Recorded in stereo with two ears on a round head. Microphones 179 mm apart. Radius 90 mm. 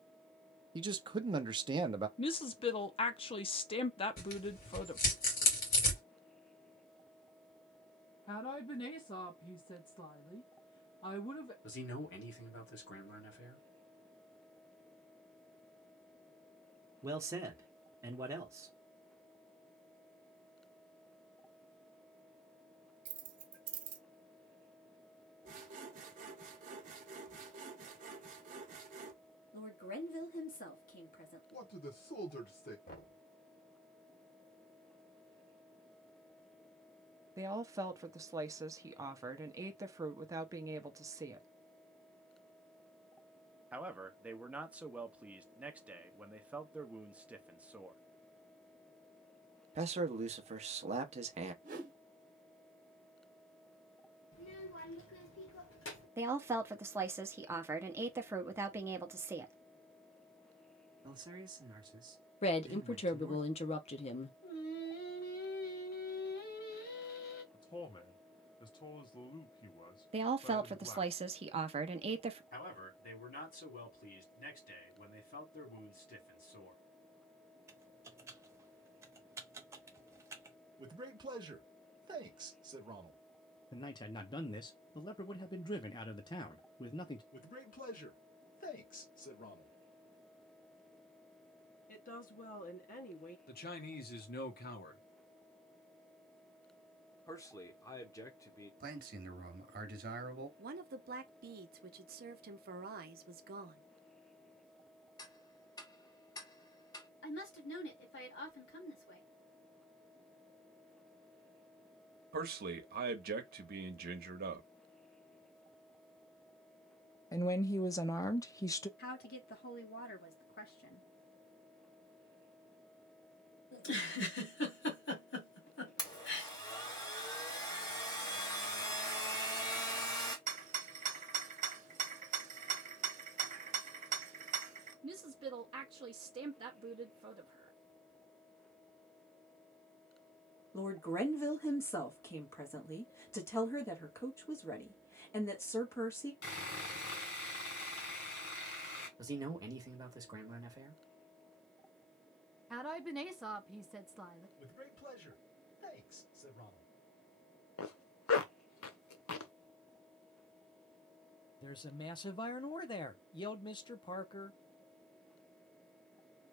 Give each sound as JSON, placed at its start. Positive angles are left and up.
{"t": 0.8, "sound": "a man speaking", "side_deg": -25, "distance_m": 0.6}
{"t": 2.2, "sound": "a woman speaking", "side_deg": 30, "distance_m": 0.6}
{"t": 4.2, "sound": "tearing paper", "side_deg": 50, "distance_m": 2.5}
{"t": 8.3, "sound": "a woman speaking", "side_deg": 25, "distance_m": 1.0}
{"t": 11.6, "sound": "a man speaking", "side_deg": 60, "distance_m": 2.0}
{"t": 17.0, "sound": "a man speaking", "side_deg": -15, "distance_m": 1.2}
{"t": 23.1, "sound": "keys jangling", "side_deg": -55, "distance_m": 1.3}
{"t": 25.4, "sound": "sawing", "side_deg": -40, "distance_m": 1.1}
{"t": 29.5, "sound": "a woman speaking", "side_deg": 45, "distance_m": 1.5}
{"t": 31.5, "sound": "a man speaking", "side_deg": 50, "distance_m": 1.3}
{"t": 32.9, "sound": "knocking", "side_deg": 45, "distance_m": 1.5}
{"t": 37.4, "sound": "a woman speaking", "side_deg": -15, "distance_m": 0.7}
{"t": 43.7, "sound": "a man speaking", "side_deg": -5, "distance_m": 0.7}
{"t": 49.8, "sound": "a man speaking", "side_deg": -35, "distance_m": 0.8}
{"t": 51.6, "sound": "a whoosh", "side_deg": -40, "distance_m": 1.1}
{"t": 54.3, "sound": "a child speaking", "side_deg": 70, "distance_m": 1.7}
{"t": 56.2, "sound": "a woman speaking", "side_deg": -10, "distance_m": 0.8}
{"t": 61.0, "sound": "a man speaking", "side_deg": -25, "distance_m": 1.4}
{"t": 62.4, "sound": "a woman speaking", "side_deg": 30, "distance_m": 0.6}
{"t": 64.4, "sound": "singing", "side_deg": 50, "distance_m": 1.2}
{"t": 67.5, "sound": "a man speaking", "side_deg": 25, "distance_m": 0.9}
{"t": 70.1, "sound": "a woman speaking", "side_deg": -30, "distance_m": 0.7}
{"t": 72.5, "sound": "a man speaking", "side_deg": 45, "distance_m": 2.5}
{"t": 77.7, "sound": "typing on a keyboard", "side_deg": -15, "distance_m": 0.7}
{"t": 80.8, "sound": "a man speaking", "side_deg": -25, "distance_m": 1.2}
{"t": 83.7, "sound": "a man speaking", "side_deg": 20, "distance_m": 0.6}
{"t": 87.3, "sound": "a man speaking", "side_deg": 45, "distance_m": 1.4}
{"t": 91.9, "sound": "a woman speaking", "side_deg": 40, "distance_m": 0.9}
{"t": 93.5, "sound": "a man speaking", "side_deg": 50, "distance_m": 1.1}
{"t": 97.3, "sound": "a man speaking", "side_deg": 15, "distance_m": 1.0}
{"t": 98.8, "sound": "a man speaking", "side_deg": -45, "distance_m": 1.3}
{"t": 100.6, "sound": "a woman speaking", "side_deg": -50, "distance_m": 0.9}
{"t": 105.2, "sound": "ticking", "side_deg": 20, "distance_m": 0.8}
{"t": 107.2, "sound": "a woman speaking", "side_deg": 60, "distance_m": 2.0}
{"t": 112.3, "sound": "a man speaking", "side_deg": -50, "distance_m": 1.1}
{"t": 117.3, "sound": "a woman speaking", "side_deg": 15, "distance_m": 0.6}
{"t": 119.0, "sound": "a woman speaking", "side_deg": 50, "distance_m": 1.3}
{"t": 123.7, "sound": "a giggle", "side_deg": 60, "distance_m": 2.0}
{"t": 126.0, "sound": "a blender", "side_deg": 20, "distance_m": 1.5}
{"t": 130.5, "sound": "a rattle", "side_deg": -40, "distance_m": 1.2}
{"t": 135.0, "sound": "a woman speaking", "side_deg": -25, "distance_m": 0.8}
{"t": 140.7, "sound": "a woman speaking", "side_deg": 15, "distance_m": 1.4}
{"t": 146.4, "sound": "sawing", "side_deg": 55, "distance_m": 2.5}
{"t": 149.2, "sound": "a man speaking", "side_deg": -20, "distance_m": 1.2}
{"t": 152.7, "sound": "a woman speaking", "side_deg": 0, "distance_m": 0.7}
{"t": 154.6, "sound": "a man speaking", "side_deg": 45, "distance_m": 2.5}
{"t": 157.8, "sound": "a zipper", "side_deg": 75, "distance_m": 0.8}
{"t": 161.6, "sound": "a man speaking", "side_deg": 25, "distance_m": 0.5}